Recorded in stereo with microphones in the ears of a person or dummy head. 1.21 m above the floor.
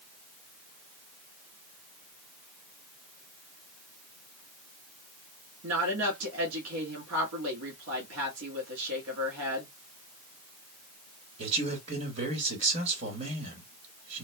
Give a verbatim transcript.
Not enough to educate him properly, replied Patsy with a shake of her head. Yet you have been a very successful man, she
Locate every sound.
5.6 s a woman speaking: 85° right, 1.7 m
11.4 s a man speaking: 40° right (ahead or behind), 2.5 m